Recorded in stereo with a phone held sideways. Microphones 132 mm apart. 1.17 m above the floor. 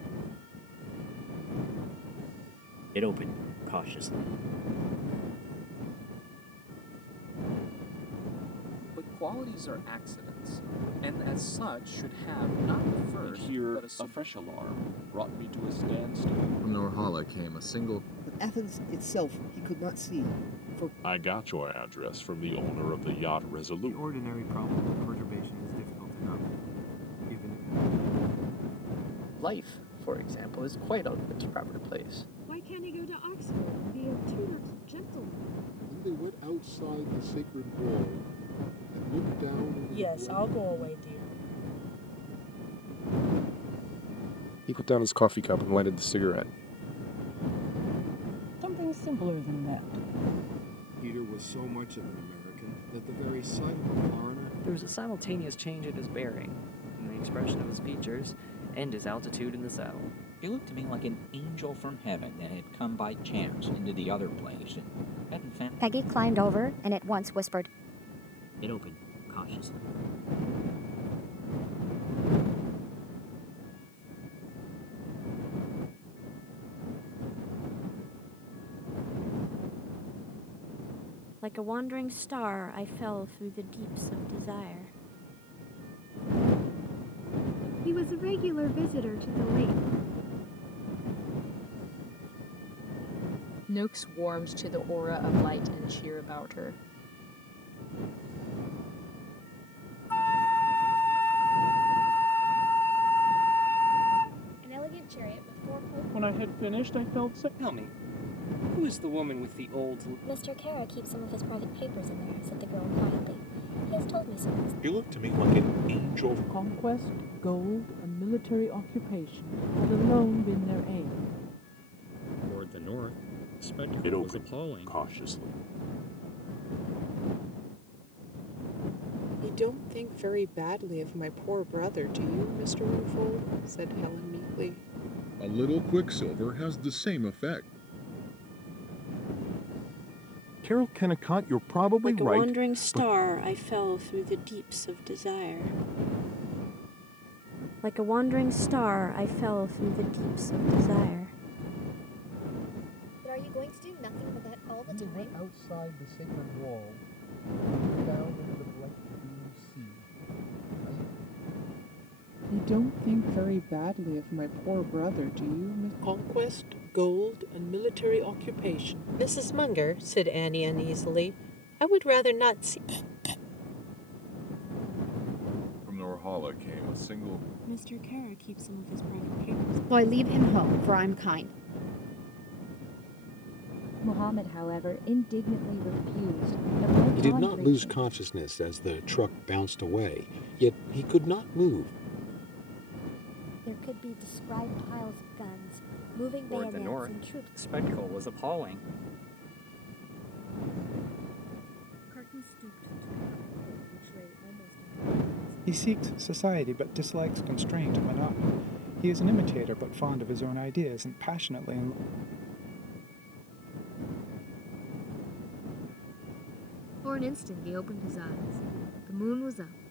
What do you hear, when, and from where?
3.0 s a man speaking: 80° right
9.0 s a man speaking: 35° left (ahead or behind)
13.2 s a man speaking: 45° right (ahead or behind)
16.6 s a man speaking: 30° left (ahead or behind)
18.3 s a man speaking: 65° left (ahead or behind)
21.0 s a man speaking: 45° left (ahead or behind)
23.8 s a man speaking: 20° left (ahead or behind)
29.4 s a man speaking: 35° left (ahead or behind)
32.5 s a woman speaking: 60° left (ahead or behind)
35.9 s a man speaking: 70° right (ahead or behind)
39.9 s a woman speaking: 50° left (ahead or behind)
44.7 s a man speaking: 40° left (ahead or behind)
48.6 s a woman speaking: 55° right (ahead or behind)
51.0 s a man speaking: 80° right
54.6 s a man speaking: 10° left (ahead or behind)
60.4 s a man speaking: 50° left (ahead or behind)
65.8 s a woman speaking: 20° right (ahead or behind)
68.6 s a man speaking: 45° left (ahead or behind)
81.4 s a woman speaking: 15° right (ahead or behind)
87.8 s a woman speaking: 10° left (ahead or behind)
93.7 s a woman speaking: 30° left (ahead or behind)
100.1 s a flute: 15° left (ahead or behind)
104.6 s a woman speaking: 60° right (ahead or behind)
106.1 s a woman speaking: 50° right (ahead or behind)
107.6 s a man speaking: 85° right
110.3 s a woman speaking: 45° left (ahead or behind)
114.8 s a man speaking: 80° right
116.5 s a woman speaking: 40° left (ahead or behind)
122.5 s a man speaking: 50° left (ahead or behind)
124.0 s a man speaking: 45° left (ahead or behind)
129.4 s a woman speaking: 85° right
135.4 s a man speaking: 5° right (ahead or behind)
140.6 s a man speaking: 15° right (ahead or behind)
142.0 s a woman speaking: 80° right
147.8 s a woman speaking: 20° right (ahead or behind)
153.2 s a woman speaking: 85° left
154.9 s a man speaking: 45° left (ahead or behind)
162.5 s a woman speaking: 80° right
166.0 s a woman speaking: 80° right
169.2 s a woman speaking: 65° left (ahead or behind)
172.9 s writing: 65° left (ahead or behind)
175.9 s a man speaking: 15° right (ahead or behind)
177.7 s a woman speaking: 80° left
179.9 s a woman speaking: 75° right (ahead or behind)
184.0 s a woman speaking: 35° left (ahead or behind)
187.2 s a man speaking: 80° left
193.7 s a woman speaking: 35° left (ahead or behind)
196.5 s a man speaking: 20° right (ahead or behind)
202.1 s a woman speaking: 15° left (ahead or behind)
205.7 s a man speaking: 65° right (ahead or behind)
217.0 s a woman speaking: 5° right (ahead or behind)